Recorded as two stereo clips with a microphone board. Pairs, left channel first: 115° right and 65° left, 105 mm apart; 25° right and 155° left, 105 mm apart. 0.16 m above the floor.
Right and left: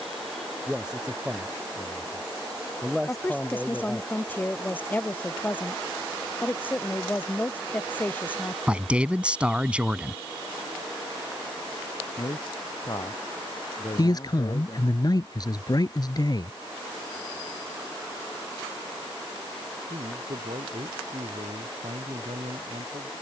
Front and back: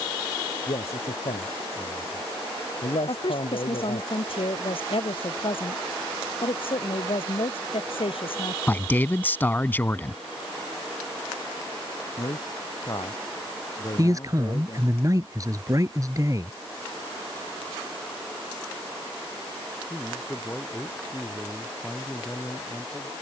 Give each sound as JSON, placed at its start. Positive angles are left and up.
{"t": 0.7, "sound": "a man speaking", "azimuth_deg": -15}
{"t": 3.1, "sound": "a woman speaking", "azimuth_deg": -40}
{"t": 8.7, "sound": "a man speaking", "azimuth_deg": 10}
{"t": 12.2, "sound": "a man speaking", "azimuth_deg": -70}
{"t": 14.0, "sound": "a man speaking", "azimuth_deg": -155}
{"t": 19.9, "sound": "a man speaking", "azimuth_deg": 55}